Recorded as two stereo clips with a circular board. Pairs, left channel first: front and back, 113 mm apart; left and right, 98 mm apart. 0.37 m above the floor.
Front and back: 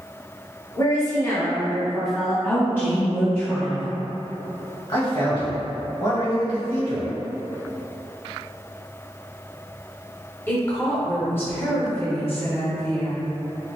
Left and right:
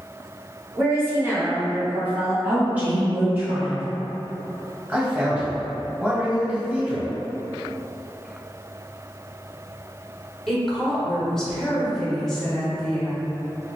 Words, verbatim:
Where is he now, Commander, poor fellow? How Jane would try. I found him, wandering in the cathedral. In courtrooms, Heracles, said Anthea.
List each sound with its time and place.
0.8 s a woman speaking: 35° right, 1.5 m; by 2.3 s 120° right, 1.0 m
2.4 s a woman speaking: 45° right, 0.9 m
4.9 s a man speaking: 20° right, 1.8 m
10.5 s a woman speaking: 10° left, 1.2 m